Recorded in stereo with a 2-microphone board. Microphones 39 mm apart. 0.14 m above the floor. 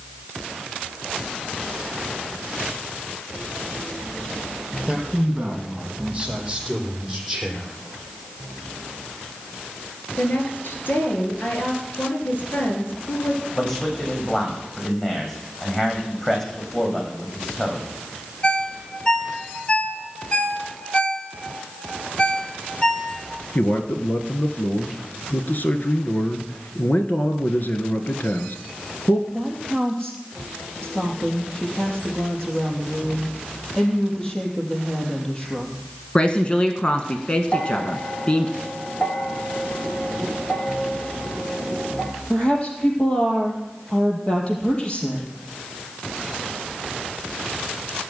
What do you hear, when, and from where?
4.9 s a man speaking: 25° right (ahead or behind), 4.5 m; by 7.7 s centre (ahead or behind), 5 m
10.2 s a woman speaking: 60° left (ahead or behind), 3 m
13.5 s a man speaking: 15° left (ahead or behind), 6.5 m
18.4 s a ringtone: 25° left (ahead or behind), 1.5 m
23.6 s a man speaking: 50° left (ahead or behind), 1.7 m
29.3 s a woman speaking: 10° left (ahead or behind), 3.5 m
36.1 s a woman speaking: 30° left (ahead or behind), 1.2 m
37.5 s a bell: 30° left (ahead or behind), 1.2 m
42.3 s a woman speaking: 25° left (ahead or behind), 4 m